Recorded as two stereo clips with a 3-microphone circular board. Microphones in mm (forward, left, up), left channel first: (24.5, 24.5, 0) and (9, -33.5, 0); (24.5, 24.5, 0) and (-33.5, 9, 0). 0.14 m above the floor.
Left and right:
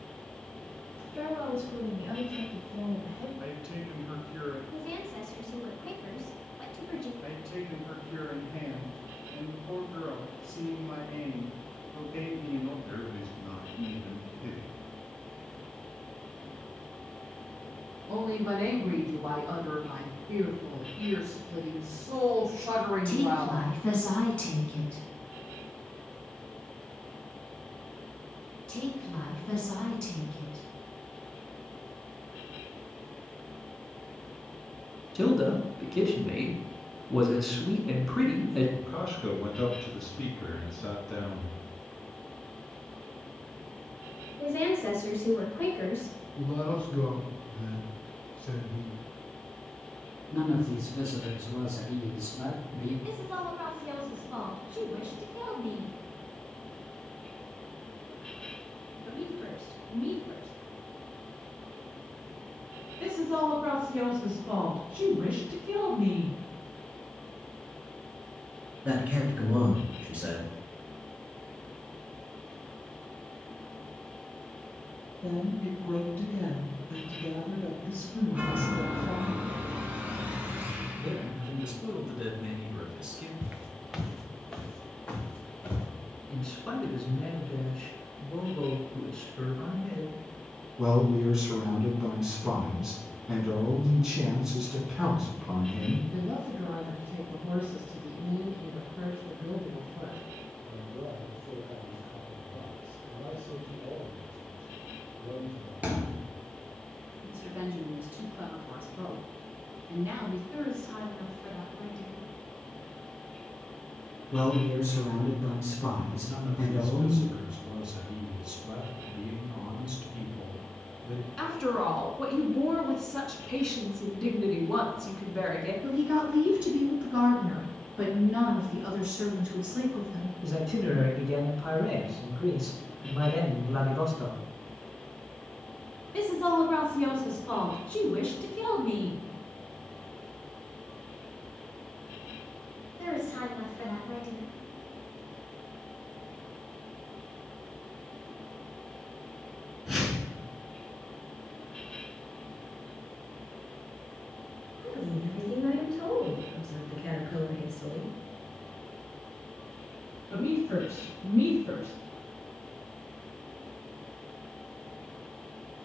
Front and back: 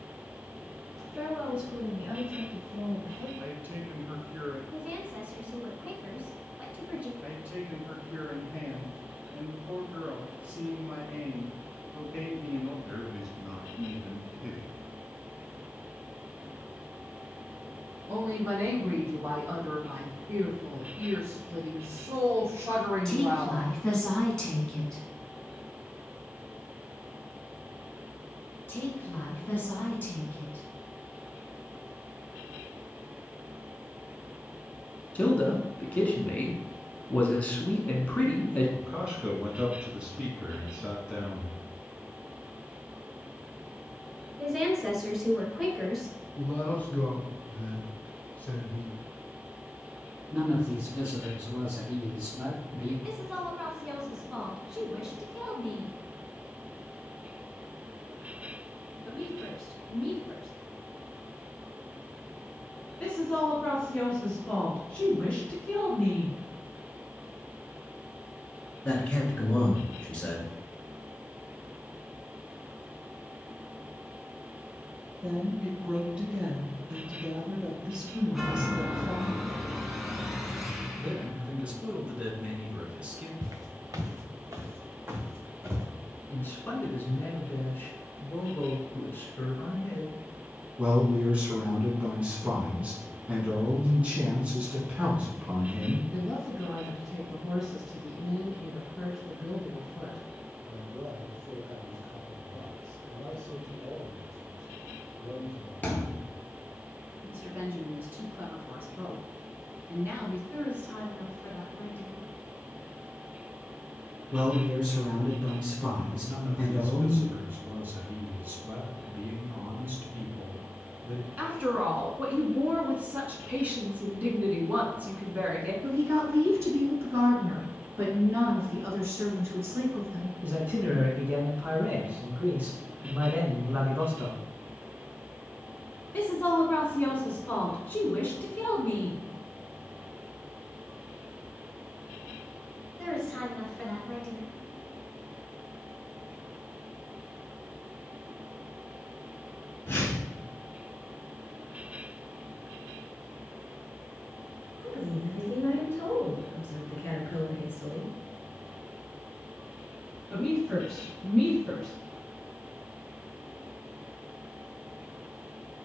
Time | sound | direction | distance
1.0 | a woman speaking | 70° right | 1.8 m
3.4 | a man speaking | 165° right | 1.1 m
4.7 | a woman speaking | 145° left | 1.4 m
7.2 | a man speaking | 150° left | 1.5 m
12.8 | a man speaking | 115° left | 1.1 m
18.1 | a woman speaking | 120° right | 1.8 m
23.1 | a woman speaking | 75° left | 1.1 m
28.7 | a woman speaking | 10° left | 1.7 m
35.1 | a man speaking | 10° right | 1.1 m
38.8 | a man speaking | 145° left | 1.0 m
44.4 | a woman speaking | 115° left | 1.7 m
46.4 | a man speaking | 35° left | 1.4 m
50.3 | a man speaking | 140° left | 1.7 m
53.0 | a woman speaking | 100° right | 1.3 m
59.0 | a woman speaking | 115° left | 1.6 m
63.0 | a woman speaking | 50° right | 1.7 m
68.8 | a man speaking | 50° right | 1.6 m
75.2 | a woman speaking | 125° left | 2.5 m
78.3 | a chime | 90° right | 0.8 m
81.0 | a man speaking | 145° right | 1.1 m
83.4 | footsteps | 160° right | 0.7 m
86.3 | a man speaking | 5° left | 1.5 m
90.8 | a man speaking | 175° right | 1.3 m
96.1 | a woman speaking | 80° right | 1.3 m
100.6 | a man speaking | 65° right | 1.9 m
105.8 | a thud | 45° right | 1.2 m
107.2 | a woman speaking | 140° right | 1.8 m
110.5 | a woman speaking | 10° left | 1.3 m
114.3 | a man speaking | 110° left | 1.6 m
116.2 | a man speaking | 165° right | 1.5 m
121.4 | a woman speaking | 150° left | 1.4 m
125.8 | a woman speaking | 170° right | 2.5 m
130.4 | a man speaking | 170° left | 1.1 m
136.1 | a woman speaking | 35° left | 1.1 m
143.0 | a woman speaking | 105° left | 1.7 m
149.9 | a whoosh | 15° right | 1.2 m
154.8 | a woman speaking | 5° left | 1.8 m
160.3 | a woman speaking | 110° left | 1.8 m